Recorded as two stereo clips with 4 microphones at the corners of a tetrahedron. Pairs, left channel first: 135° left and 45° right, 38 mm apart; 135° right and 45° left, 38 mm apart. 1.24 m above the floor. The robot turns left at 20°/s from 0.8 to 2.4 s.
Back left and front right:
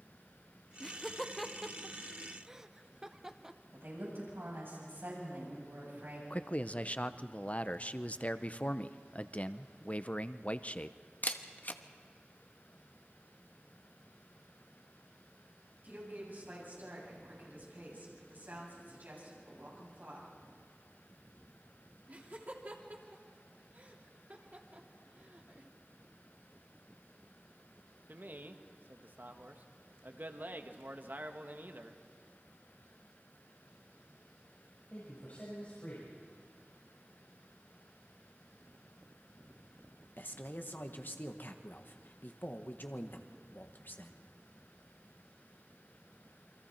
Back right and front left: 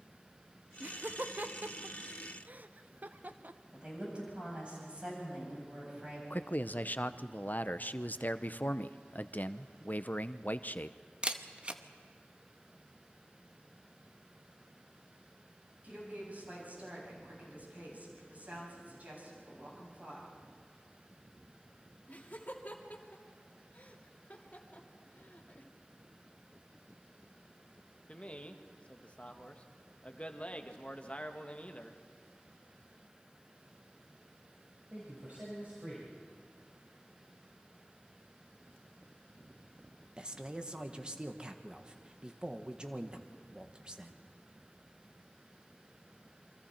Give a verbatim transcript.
They looked upon us, and suddenly we were afraid. Quickly as I shot to the ladder, she was there before me, a dim, wavering white shape. Keel gave a slight start and quickened his pace. The sounds had suggested a welcome thought. To me, said the sawhorse, a good leg is more desirable than either. Thank you for setting us free. Best lay aside your steel cap, Ralph, before we join them, Walter said.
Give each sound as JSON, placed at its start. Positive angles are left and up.
{"t": 0.8, "sound": "laughter", "azimuth_deg": 60, "distance_m": 0.7}
{"t": 3.7, "sound": "a woman speaking", "azimuth_deg": -15, "distance_m": 9.0}
{"t": 6.3, "sound": "a man speaking", "azimuth_deg": -170, "distance_m": 0.7}
{"t": 11.2, "sound": "a camera shutter", "azimuth_deg": 105, "distance_m": 0.9}
{"t": 15.8, "sound": "a woman speaking", "azimuth_deg": -5, "distance_m": 7.5}
{"t": 22.1, "sound": "laughter", "azimuth_deg": -85, "distance_m": 3.0}
{"t": 28.1, "sound": "a man speaking", "azimuth_deg": -80, "distance_m": 1.3}
{"t": 34.9, "sound": "a man speaking", "azimuth_deg": 90, "distance_m": 5.5}
{"t": 40.2, "sound": "a man speaking", "azimuth_deg": 110, "distance_m": 1.4}